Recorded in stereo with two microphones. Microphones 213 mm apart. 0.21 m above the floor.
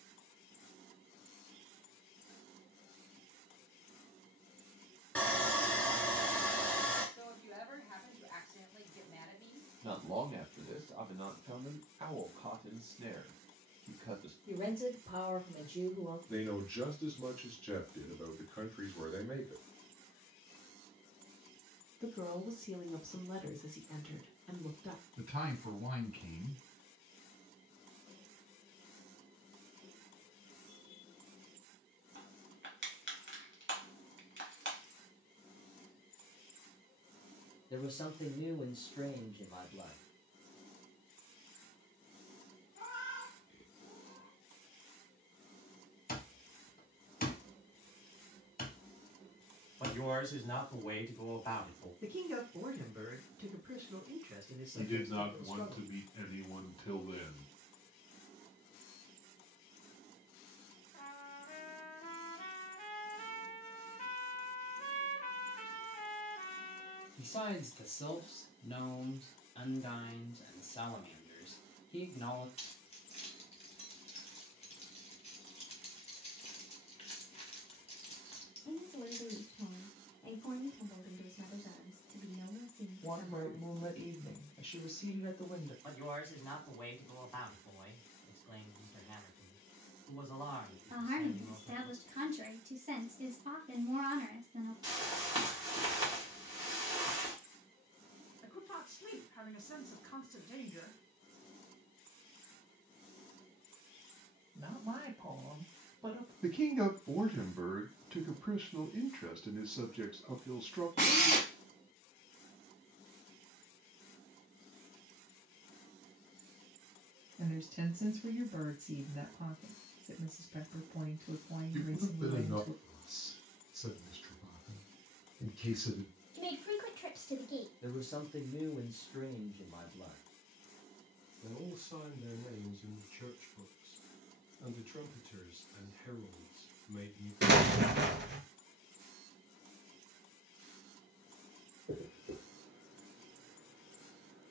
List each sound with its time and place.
5.2 s sawing: 5° left (ahead or behind), 0.9 m
7.2 s a woman speaking: 15° left (ahead or behind), 1.6 m
9.8 s a man speaking: 25° right (ahead or behind), 1.1 m
14.5 s a woman speaking: 25° right (ahead or behind), 1.8 m
16.3 s a man speaking: 5° left (ahead or behind), 1.1 m
22.0 s a woman speaking: centre (ahead or behind), 2 m
25.2 s a man speaking: 35° right (ahead or behind), 2 m
32.1 s crushing: 55° right (ahead or behind), 1.0 m
37.7 s a man speaking: 20° left (ahead or behind), 1.2 m
42.8 s a cat meowing: 60° left (ahead or behind), 0.6 m
46.1 s an alarm clock: 40° left (ahead or behind), 0.6 m
49.8 s a man speaking: 20° left (ahead or behind), 1.5 m
52.0 s a man speaking: 20° right (ahead or behind), 2 m
54.8 s a man speaking: 25° left (ahead or behind), 1.1 m
60.9 s a trumpet: 35° left (ahead or behind), 0.9 m
67.2 s a man speaking: 25° left (ahead or behind), 1.0 m
72.6 s keys jangling: 30° left (ahead or behind), 1.1 m
78.7 s a woman speaking: 10° left (ahead or behind), 1.3 m
83.0 s a woman speaking: 25° left (ahead or behind), 1.1 m
85.8 s a man speaking: 10° left (ahead or behind), 2 m
90.9 s a woman speaking: 30° right (ahead or behind), 1.4 m
94.8 s a whoosh: 20° right (ahead or behind), 2.0 m
98.4 s a woman speaking: 15° left (ahead or behind), 2.0 m
104.5 s a woman speaking: 20° right (ahead or behind), 0.9 m
106.4 s a man speaking: 5° right (ahead or behind), 1.4 m
111.0 s a drill: 35° left (ahead or behind), 1.4 m
117.4 s a woman speaking: 35° right (ahead or behind), 1.7 m
121.7 s a man speaking: 5° right (ahead or behind), 1.9 m
126.3 s a woman speaking: 15° left (ahead or behind), 1.0 m
127.8 s a man speaking: 15° left (ahead or behind), 1.2 m
131.4 s a man speaking: 10° right (ahead or behind), 1.8 m
137.4 s an explosion: 50° right (ahead or behind), 0.5 m
141.9 s a dropped coin: 65° right (ahead or behind), 1.4 m